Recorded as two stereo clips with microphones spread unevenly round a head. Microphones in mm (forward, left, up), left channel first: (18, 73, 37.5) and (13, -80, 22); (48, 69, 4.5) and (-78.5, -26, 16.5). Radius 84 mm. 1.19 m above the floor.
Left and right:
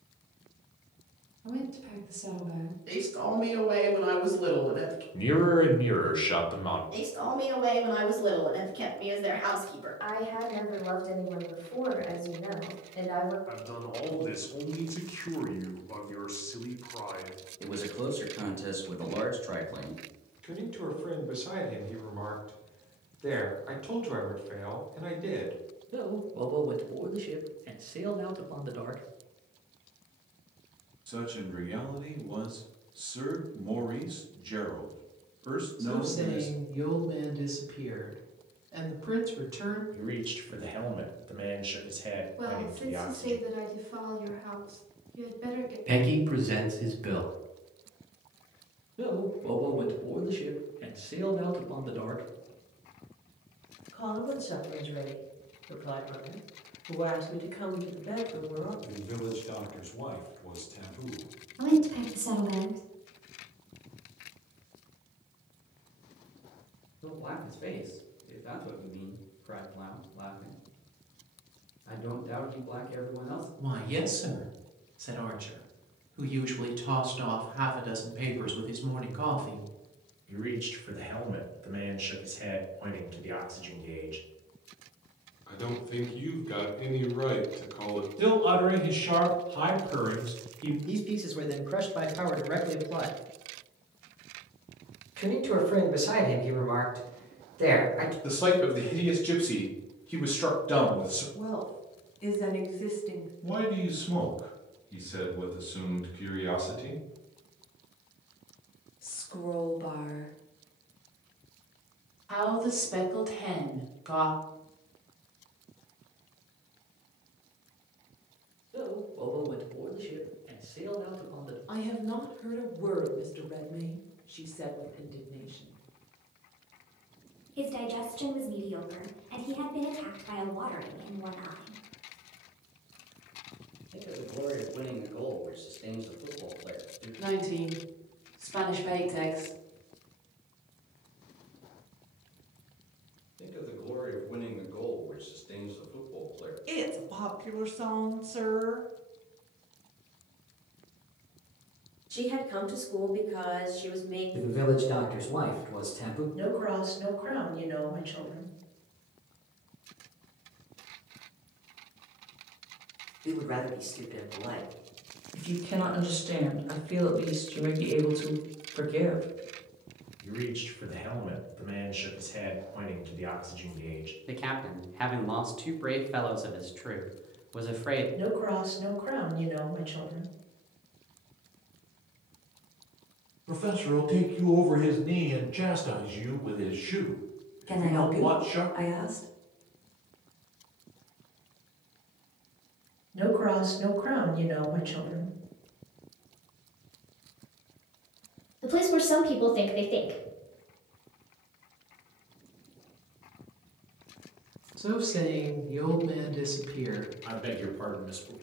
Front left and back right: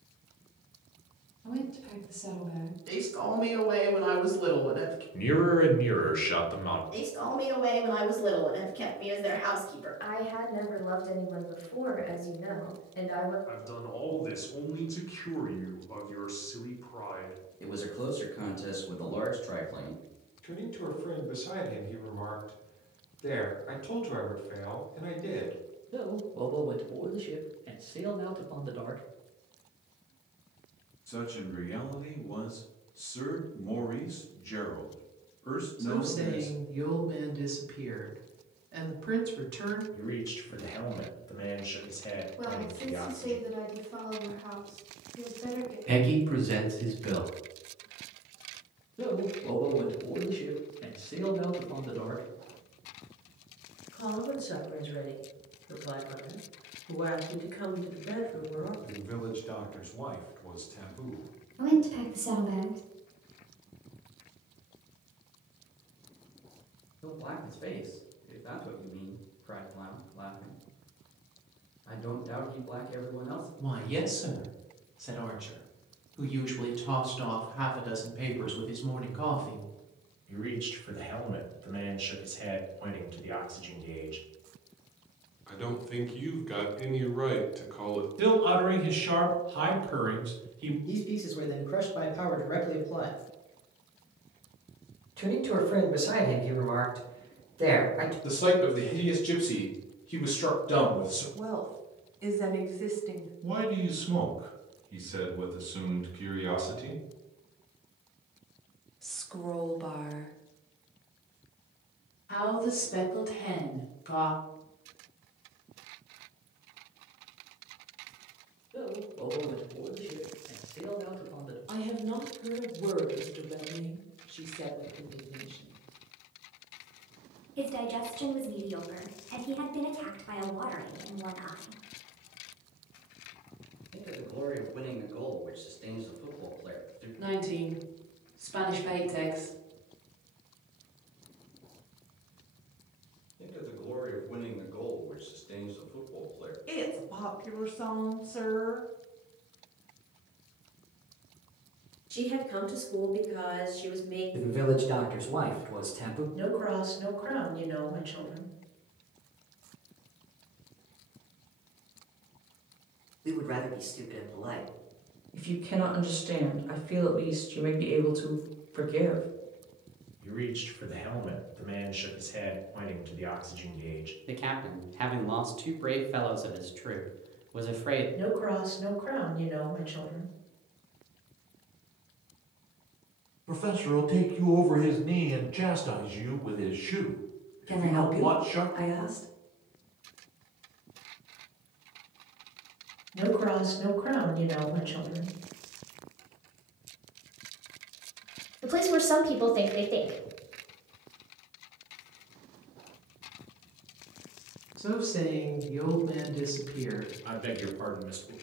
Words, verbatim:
I went to pack the saddlebag. They stole me away when I was little and have... Nearer and nearer shot the mountain. They stole me away when I was little and have kept me as their housekeeper. I had never loved anyone before, as you know, and I were... I've done all this only to cure you of your silly pride. It was a closer contest with a large trifling. Turning to a friend beside him, he remarked, "There, I told you I would fail, and I did." So, Bobo went aboard the ship and sailed out upon the dark. Such in reality was Sir Maurice Gerald, first known as... So saying, the old man disappeared, and the prince returned. He reached for the helmet. The man shook his head. Well, since you say that I defile your house, you had better get... Peggy presents his bill. So, Bobo went aboard the ship and sailed out upon the dark. "Call when supper is ready," replied Mother, "who asked me to come to the bedroom we're up." The village doctor's wife was taboo. I went to pack the saddlebags. "Don't laugh his face, if that's what you mean," cried Blount, laughing. "I don't doubt you black everyone else." "Why, yes, sir," said Archer, who usually tossed off half a dozen papers with his morning coffee. He reached for the helmet. The man shook his head, pointing to the oxygen gauge. "I don't think you've got any right to call it..." Still uttering his sharp, high purrings, he... These pieces were then crushed by power directly applied. Turning to a friend beside him, he remarked, "There, I..." The sight of the hideous gypsy, he was struck dumb with... "Wealth is an existing..." "Why do you smoke?" he said with assumed curiosity. "Scroll bar." How the speckled hen got... So, Bobo went aboard the ship and sailed out upon the... "I have not heard a word, Mister Redling," she said with indignation. His digestion was mediocre, and he had been attacked by a water egg in one eye. Think of the glory of winning a goal which sustains a football player. nineteen. Spanish Baytex. Think of the glory of winning a goal which sustains a football player. It's a popular song, sir. She had come to school because she was making... The village doctor's wife was taboo. No cross, no crown, you know, my children. We would rather be stupid and polite. If you cannot understand, I feel at least you may be able to forgive. He reached for the helmet. The man shook his head, pointing to the oxygen gauge. The captain, having lost two brave fellows of his troop, was afraid... No cross, no crown, you know, my children. Professor will take you over his knee and chastise you with his shoe. Can I help you? What, Chuck? I asked. No cross, no crown, you know, my children. The place where some people think they think. So saying, the old man disappeared. I beg your pardon, Miss Booth.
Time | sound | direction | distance
1.4 | a woman speaking | 50° right | 1.3 m
2.9 | a man speaking | 125° right | 1.2 m
5.1 | a man speaking | 25° left | 0.5 m
6.9 | a man speaking | 35° right | 0.9 m
10.0 | a woman speaking | 25° left | 0.9 m
13.5 | a man speaking | 30° left | 0.5 m
17.6 | a man speaking | 30° right | 0.6 m
20.4 | a man speaking | 10° right | 0.9 m
25.9 | a man speaking | 85° right | 0.5 m
31.1 | a man speaking | 35° right | 0.7 m
35.8 | a woman speaking | 160° right | 1.1 m
39.9 | a man speaking | 35° right | 0.7 m
42.4 | a woman speaking | 70° right | 1.0 m
45.9 | a man speaking | 95° right | 0.7 m
49.0 | a man speaking | 60° right | 0.8 m
53.9 | a woman speaking | 40° left | 0.8 m
58.8 | a man speaking | 105° left | 0.6 m
61.6 | a woman speaking | 90° right | 0.9 m
67.0 | a man speaking | 85° left | 0.6 m
73.6 | a woman speaking | 55° right | 0.8 m
80.3 | a man speaking | 140° right | 1.4 m
85.5 | a man speaking | 115° left | 0.6 m
88.2 | a man speaking | 160° right | 0.9 m
90.9 | a man speaking | 15° right | 0.5 m
95.2 | a man speaking | 85° right | 1.0 m
98.2 | a man speaking | 5° left | 0.6 m
101.3 | a woman speaking | 145° left | 0.8 m
103.4 | a man speaking | 165° left | 1.4 m
109.0 | a woman speaking | 125° left | 0.6 m
112.3 | a woman speaking | 5° right | 1.0 m
118.7 | a man speaking | 50° right | 1.2 m
121.7 | a woman speaking | 165° left | 0.8 m
127.6 | a woman speaking | 140° right | 1.0 m
133.9 | a man speaking | 145° right | 1.6 m
137.2 | a woman speaking | 160° right | 1.2 m
143.4 | a man speaking | 40° left | 0.8 m
146.7 | a woman speaking | 45° right | 0.5 m
152.1 | a woman speaking | 155° right | 1.6 m
154.3 | a man speaking | 155° left | 0.7 m
156.3 | a woman speaking | 140° right | 1.6 m
163.2 | a man speaking | 155° right | 1.5 m
165.3 | a woman speaking | 120° right | 0.8 m
170.2 | a man speaking | 145° right | 1.0 m
174.3 | a man speaking | 165° right | 0.5 m
178.2 | a woman speaking | 45° right | 1.3 m
183.5 | a man speaking | 105° right | 0.9 m
187.7 | a woman speaking | 10° left | 0.9 m
193.1 | a woman speaking | 65° right | 1.2 m
198.6 | a woman speaking | 145° left | 0.7 m
204.8 | a woman speaking | 60° right | 0.7 m
207.2 | a man speaking | 175° right | 0.9 m